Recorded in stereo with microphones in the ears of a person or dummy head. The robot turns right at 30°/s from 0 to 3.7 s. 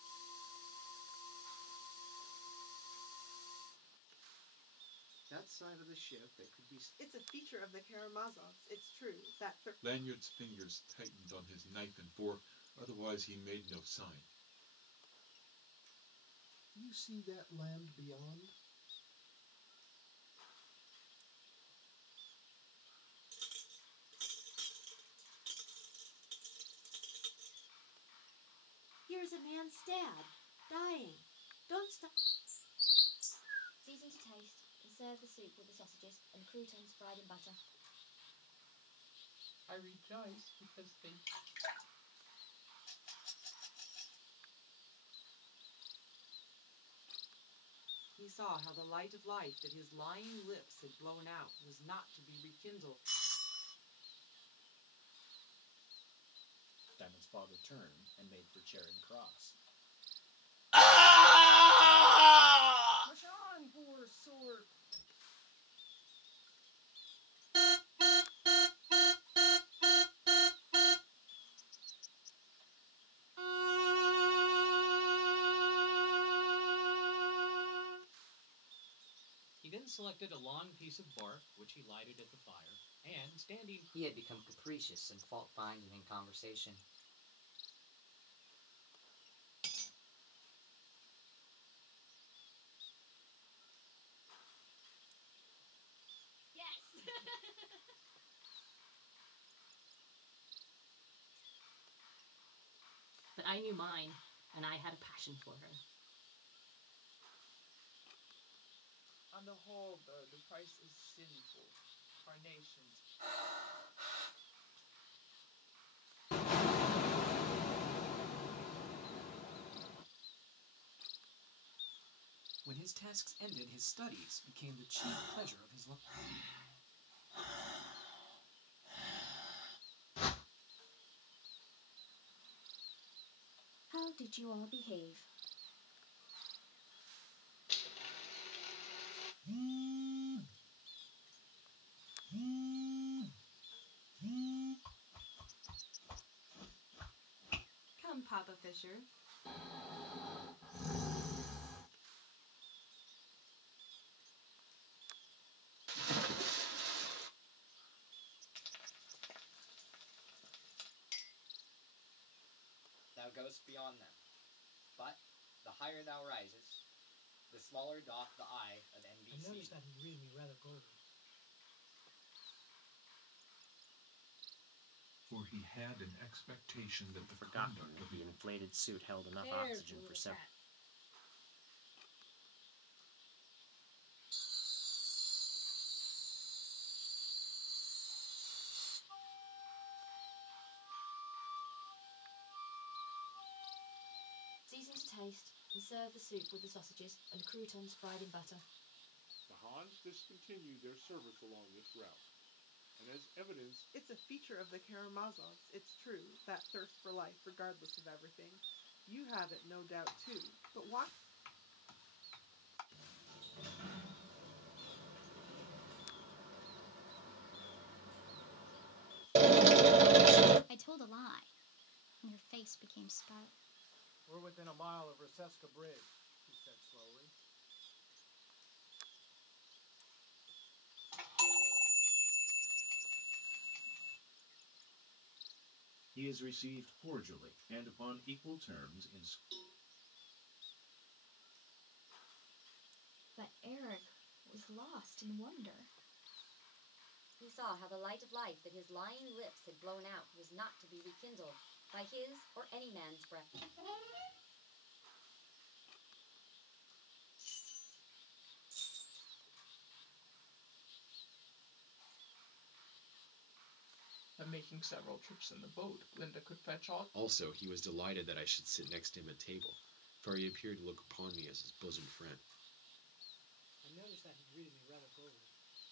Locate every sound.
5.3 s a man speaking: 45° right (ahead or behind), 0.6 m
7.0 s a woman speaking: 25° left (ahead or behind), 1.3 m
9.8 s a man speaking: 45° right (ahead or behind), 0.7 m
16.8 s a man speaking: 40° left (ahead or behind), 1.5 m
23.3 s a clink: 55° right (ahead or behind), 0.7 m
29.1 s a woman speaking: 45° left (ahead or behind), 0.9 m
32.2 s a bird: 40° left (ahead or behind), 1.6 m
33.8 s a woman speaking: 35° left (ahead or behind), 1.0 m
39.7 s a woman speaking: 15° right (ahead or behind), 1.3 m
41.3 s dripping: 25° left (ahead or behind), 1.6 m
42.9 s a rattle: 35° left (ahead or behind), 1.0 m
48.2 s a woman speaking: 55° left (ahead or behind), 1.0 m
53.0 s a doorbell: 5° right (ahead or behind), 0.9 m
57.0 s a man speaking: 35° left (ahead or behind), 0.8 m
60.7 s a scream: centre (ahead or behind), 1.3 m
63.0 s a woman speaking: 20° left (ahead or behind), 1.4 m
64.9 s a squeak: 35° left (ahead or behind), 1.4 m
67.5 s an alarm: 25° right (ahead or behind), 1.1 m
73.4 s a violin: 70° right (ahead or behind), 0.5 m
79.6 s a man speaking: 40° left (ahead or behind), 1.1 m
83.9 s a man speaking: 25° right (ahead or behind), 0.9 m
89.6 s a dropped coin: 35° right (ahead or behind), 1.0 m
96.5 s laughter: 5° right (ahead or behind), 0.5 m
103.4 s a woman speaking: 55° right (ahead or behind), 0.6 m
109.3 s a woman speaking: 35° left (ahead or behind), 1.5 m
113.2 s breathing: 30° right (ahead or behind), 0.8 m
116.3 s an explosion: 30° left (ahead or behind), 0.5 m
122.7 s a man speaking: 85° right, 0.8 m
125.0 s a gasp: 10° right (ahead or behind), 1.5 m
130.2 s a whoosh: 40° left (ahead or behind), 0.6 m
133.9 s a woman speaking: 50° left (ahead or behind), 0.8 m
137.7 s a blender: 40° left (ahead or behind), 0.6 m
139.4 s a phone buzzing: 40° right (ahead or behind), 1.0 m
144.8 s a whoosh: 10° left (ahead or behind), 0.8 m
148.0 s a woman speaking: 45° left (ahead or behind), 1.1 m
149.4 s snoring: centre (ahead or behind), 0.6 m
155.9 s a splash: 50° right (ahead or behind), 0.5 m
158.6 s frying: 30° left (ahead or behind), 0.6 m
161.1 s a clink: 60° left (ahead or behind), 0.7 m
163.2 s a man speaking: 20° left (ahead or behind), 1.5 m
169.3 s a man speaking: 80° left, 0.9 m
175.3 s a man speaking: 50° right (ahead or behind), 0.9 m
177.2 s a man speaking: 60° right (ahead or behind), 0.5 m
179.4 s a woman speaking: 40° left (ahead or behind), 1.6 m
184.3 s laughter: 20° right (ahead or behind), 1.2 m
189.1 s a flute: 40° left (ahead or behind), 1.4 m
194.7 s a woman speaking: 60° left (ahead or behind), 1.2 m
199.5 s a man speaking: 35° right (ahead or behind), 0.5 m
203.9 s a woman speaking: 40° left (ahead or behind), 0.6 m
210.1 s typing on a keyboard: 60° left (ahead or behind), 0.8 m
212.9 s a sliding door: 35° right (ahead or behind), 1.0 m
219.3 s a drill: 35° right (ahead or behind), 0.6 m
220.7 s a woman speaking: 75° left (ahead or behind), 0.6 m
224.3 s a man speaking: 5° right (ahead or behind), 0.6 m
231.1 s a chime: 5° right (ahead or behind), 1.3 m
236.2 s a man speaking: 35° right (ahead or behind), 1.1 m
239.5 s a cowbell: 25° right (ahead or behind), 0.6 m
243.4 s a woman speaking: 30° right (ahead or behind), 1.0 m
247.4 s a woman speaking: 15° right (ahead or behind), 1.3 m
253.5 s a squeak: 25° right (ahead or behind), 0.9 m
257.4 s keys jangling: 65° left (ahead or behind), 0.7 m
258.7 s keys jangling: 65° right (ahead or behind), 0.7 m
264.4 s a woman speaking: 30° left (ahead or behind), 1.6 m
267.1 s a man speaking: 50° right (ahead or behind), 0.6 m
273.8 s a man speaking: 30° right (ahead or behind), 0.7 m